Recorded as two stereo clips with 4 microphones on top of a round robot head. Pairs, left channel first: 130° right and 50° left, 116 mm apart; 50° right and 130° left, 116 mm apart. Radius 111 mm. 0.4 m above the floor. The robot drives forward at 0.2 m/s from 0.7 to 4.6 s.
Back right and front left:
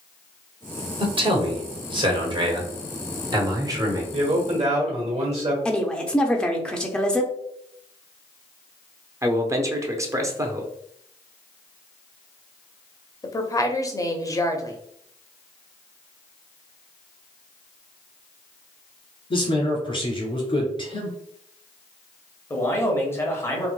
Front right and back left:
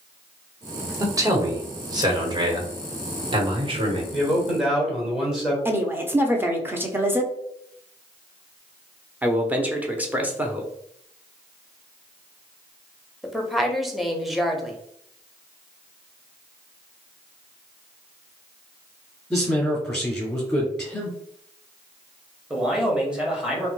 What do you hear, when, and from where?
1.0 s a man speaking: 75° left, 1.4 m; by 4.0 s 105° left, 1.4 m
4.1 s a man speaking: 45° left, 1.6 m; by 5.5 s 50° left, 1.5 m
5.7 s a woman speaking: 160° left, 0.7 m
9.2 s a man speaking: 70° left, 0.8 m
13.2 s a woman speaking: 140° right, 0.8 m
19.3 s a man speaking: 135° right, 1.9 m
22.5 s a man speaking: 160° right, 1.3 m